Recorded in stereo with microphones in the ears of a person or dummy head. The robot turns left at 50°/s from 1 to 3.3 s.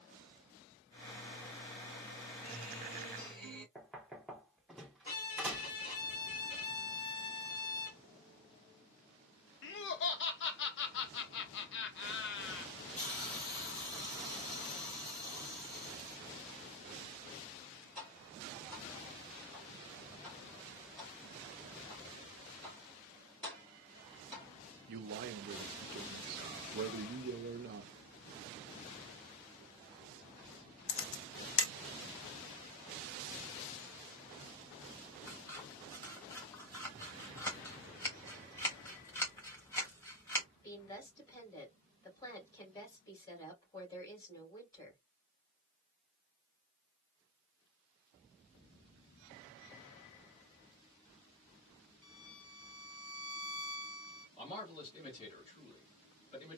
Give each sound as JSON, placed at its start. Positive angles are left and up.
{"t": 2.4, "sound": "a guitar", "azimuth_deg": 45, "distance_m": 2.5}
{"t": 3.8, "sound": "knocking", "side_deg": 0, "distance_m": 0.6}
{"t": 5.0, "sound": "a violin", "side_deg": 25, "distance_m": 1.4}
{"t": 9.6, "sound": "laughter", "side_deg": 65, "distance_m": 0.8}
{"t": 13.0, "sound": "a hiss", "side_deg": 10, "distance_m": 2.0}
{"t": 18.0, "sound": "tapping", "side_deg": 10, "distance_m": 2.0}
{"t": 24.9, "sound": "a man speaking", "side_deg": -60, "distance_m": 0.5}
{"t": 30.9, "sound": "a camera shutter", "side_deg": 70, "distance_m": 0.5}
{"t": 35.3, "sound": "scissors", "side_deg": 15, "distance_m": 1.2}
{"t": 40.6, "sound": "a woman speaking", "side_deg": 25, "distance_m": 2.0}
{"t": 52.0, "sound": "a violin", "side_deg": 10, "distance_m": 1.5}
{"t": 54.4, "sound": "a man speaking", "side_deg": 35, "distance_m": 2.5}